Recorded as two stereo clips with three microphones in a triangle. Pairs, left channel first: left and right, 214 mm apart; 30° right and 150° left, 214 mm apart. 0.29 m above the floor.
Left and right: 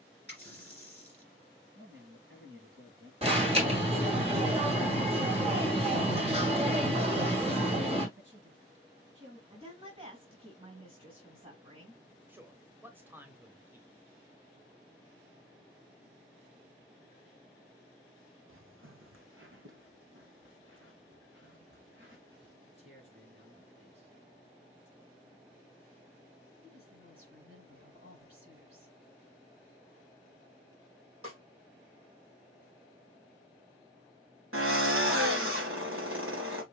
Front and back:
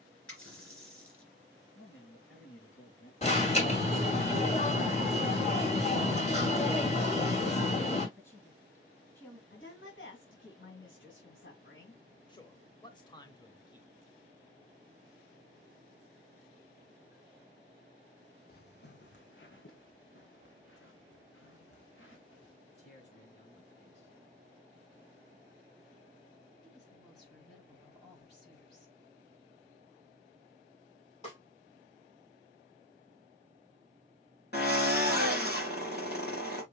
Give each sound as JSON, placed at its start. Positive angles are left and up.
{"t": 0.3, "sound": "a running tap", "azimuth_deg": -50, "distance_m": 2.5}
{"t": 1.8, "sound": "a man speaking", "azimuth_deg": -60, "distance_m": 4.5}
{"t": 3.2, "sound": "an alarm", "azimuth_deg": -55, "distance_m": 2.5}
{"t": 8.2, "sound": "a woman speaking", "azimuth_deg": -110, "distance_m": 3.0}
{"t": 9.5, "sound": "a woman speaking", "azimuth_deg": -40, "distance_m": 2.5}
{"t": 12.3, "sound": "a man speaking", "azimuth_deg": -30, "distance_m": 0.9}
{"t": 18.5, "sound": "footsteps", "azimuth_deg": -75, "distance_m": 0.7}
{"t": 22.7, "sound": "a man speaking", "azimuth_deg": -65, "distance_m": 3.0}
{"t": 26.6, "sound": "a woman speaking", "azimuth_deg": -65, "distance_m": 5.0}
{"t": 31.2, "sound": "a snare drum", "azimuth_deg": -90, "distance_m": 5.0}
{"t": 34.5, "sound": "a drill", "azimuth_deg": -70, "distance_m": 2.5}